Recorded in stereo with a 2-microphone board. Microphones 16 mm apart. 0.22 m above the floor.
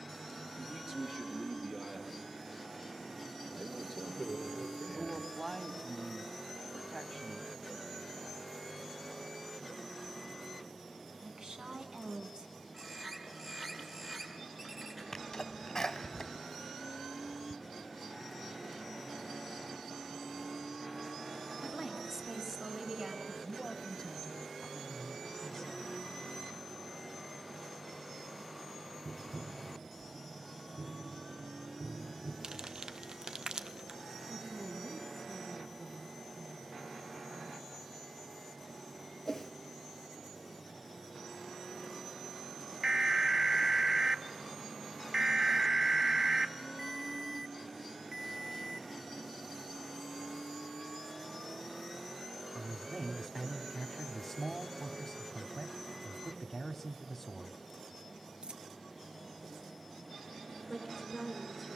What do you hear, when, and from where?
0.6 s a man speaking: 20° right (ahead or behind), 3.5 m
3.5 s a man speaking: 5° right (ahead or behind), 5 m
4.9 s a man speaking: centre (ahead or behind), 1.1 m
11.2 s a woman speaking: 55° right (ahead or behind), 2.5 m
12.7 s a bird: 20° right (ahead or behind), 4 m
15.1 s a sneeze: 30° left (ahead or behind), 1.3 m
21.6 s a woman speaking: 15° right (ahead or behind), 2.5 m
23.3 s a woman speaking: 30° left (ahead or behind), 1.3 m
29.1 s tapping: 60° right (ahead or behind), 7.5 m
32.4 s crumpling: 45° right (ahead or behind), 1.2 m
34.3 s a woman speaking: 55° right (ahead or behind), 3.5 m
39.3 s a whoosh: 20° left (ahead or behind), 0.6 m
42.8 s an alarm: 30° right (ahead or behind), 1.0 m
46.8 s a ringtone: 20° right (ahead or behind), 1.6 m
52.5 s a man speaking: 15° left (ahead or behind), 1.2 m
58.4 s a dropped coin: 70° right (ahead or behind), 1.3 m
60.7 s a woman speaking: 10° left (ahead or behind), 3 m